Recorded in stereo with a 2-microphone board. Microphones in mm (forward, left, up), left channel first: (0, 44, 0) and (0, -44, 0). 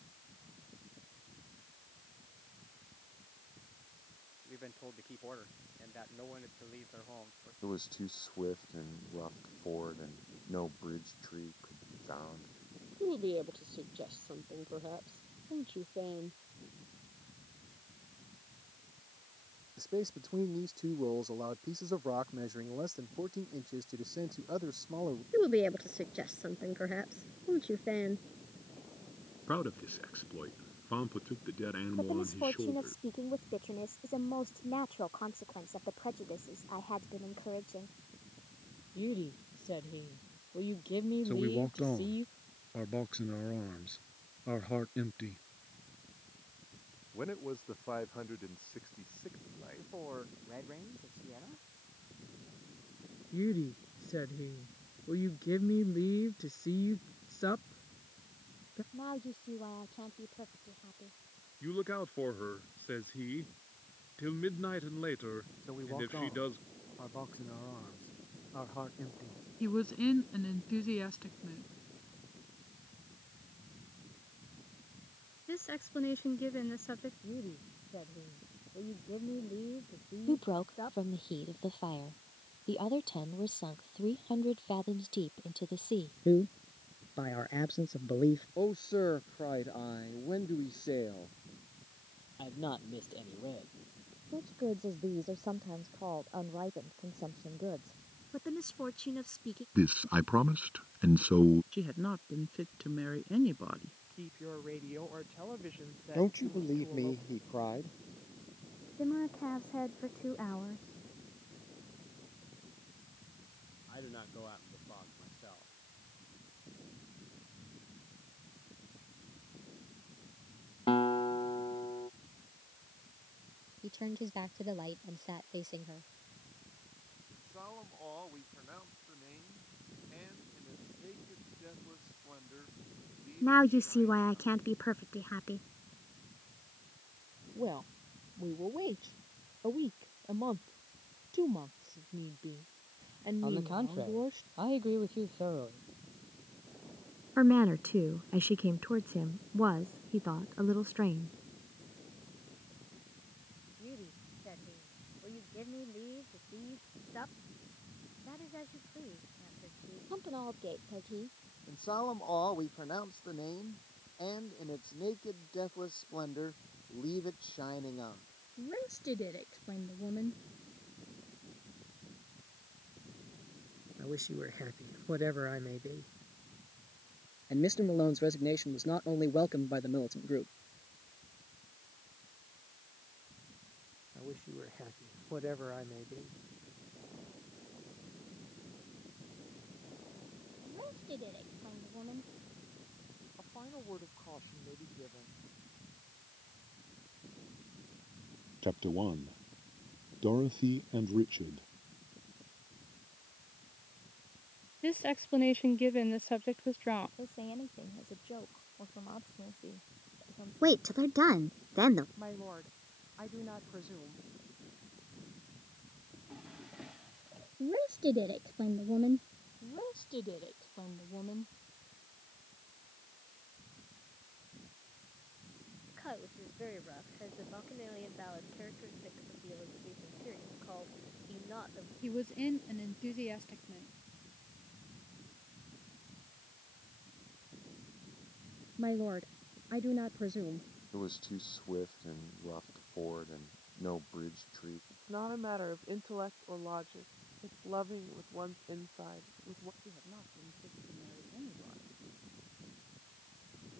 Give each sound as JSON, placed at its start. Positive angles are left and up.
{"t": 4.5, "sound": "a man speaking", "side_deg": 10}
{"t": 7.6, "sound": "a man speaking", "side_deg": 60}
{"t": 13.0, "sound": "a woman speaking", "side_deg": -65}
{"t": 19.8, "sound": "a man speaking", "side_deg": -50}
{"t": 25.3, "sound": "a woman speaking", "side_deg": -10}
{"t": 29.5, "sound": "a man speaking", "side_deg": 20}
{"t": 32.0, "sound": "a woman speaking", "side_deg": 80}
{"t": 39.0, "sound": "a woman speaking", "side_deg": 55}
{"t": 41.2, "sound": "a man speaking", "side_deg": 15}
{"t": 47.1, "sound": "a man speaking", "side_deg": 15}
{"t": 49.8, "sound": "a man speaking", "side_deg": -20}
{"t": 53.3, "sound": "a woman speaking", "side_deg": 45}
{"t": 58.9, "sound": "a woman speaking", "side_deg": 65}
{"t": 61.6, "sound": "a man speaking", "side_deg": 20}
{"t": 65.6, "sound": "a man speaking", "side_deg": 15}
{"t": 69.6, "sound": "a woman speaking", "side_deg": 15}
{"t": 75.5, "sound": "a woman speaking", "side_deg": 25}
{"t": 77.2, "sound": "a woman speaking", "side_deg": 60}
{"t": 80.3, "sound": "a woman speaking", "side_deg": 65}
{"t": 86.2, "sound": "a man speaking", "side_deg": 50}
{"t": 88.6, "sound": "a man speaking", "side_deg": 55}
{"t": 92.4, "sound": "a man speaking", "side_deg": 55}
{"t": 94.3, "sound": "a woman speaking", "side_deg": -45}
{"t": 98.3, "sound": "a woman speaking", "side_deg": 10}
{"t": 99.8, "sound": "a man speaking", "side_deg": -20}
{"t": 101.7, "sound": "a woman speaking", "side_deg": -5}
{"t": 104.1, "sound": "a woman speaking", "side_deg": -10}
{"t": 106.1, "sound": "a man speaking", "side_deg": 40}
{"t": 109.0, "sound": "a woman speaking", "side_deg": 15}
{"t": 113.9, "sound": "a man speaking", "side_deg": 50}
{"t": 120.9, "sound": "a guitar", "side_deg": 80}
{"t": 123.8, "sound": "a woman speaking", "side_deg": -50}
{"t": 127.3, "sound": "a man speaking", "side_deg": -10}
{"t": 133.4, "sound": "a woman speaking", "side_deg": 30}
{"t": 137.6, "sound": "a woman speaking", "side_deg": -50}
{"t": 143.4, "sound": "a man speaking", "side_deg": -65}
{"t": 147.4, "sound": "a woman speaking", "side_deg": -25}
{"t": 153.8, "sound": "a woman speaking", "side_deg": 30}
{"t": 160.1, "sound": "a woman speaking", "side_deg": -60}
{"t": 161.7, "sound": "a man speaking", "side_deg": 65}
{"t": 168.6, "sound": "a woman speaking", "side_deg": 40}
{"t": 174.0, "sound": "a man speaking", "side_deg": -40}
{"t": 177.5, "sound": "a man speaking", "side_deg": 40}
{"t": 184.2, "sound": "a man speaking", "side_deg": -10}
{"t": 190.7, "sound": "a woman speaking", "side_deg": -70}
{"t": 193.4, "sound": "a woman speaking", "side_deg": 35}
{"t": 198.6, "sound": "a man speaking", "side_deg": -65}
{"t": 204.8, "sound": "a woman speaking", "side_deg": 15}
{"t": 207.2, "sound": "a woman speaking", "side_deg": 85}
{"t": 210.6, "sound": "a woman speaking", "side_deg": -40}
{"t": 212.2, "sound": "a woman speaking", "side_deg": -15}
{"t": 216.1, "sound": "a drawer", "side_deg": -5}
{"t": 217.6, "sound": "a woman speaking", "side_deg": -55}
{"t": 219.6, "sound": "a woman speaking", "side_deg": 70}
{"t": 225.9, "sound": "a woman speaking", "side_deg": 0}
{"t": 232.0, "sound": "a woman speaking", "side_deg": 15}
{"t": 238.8, "sound": "a woman speaking", "side_deg": -45}
{"t": 240.9, "sound": "a man speaking", "side_deg": 60}
{"t": 244.9, "sound": "a woman speaking", "side_deg": -60}
{"t": 249.8, "sound": "a woman speaking", "side_deg": -35}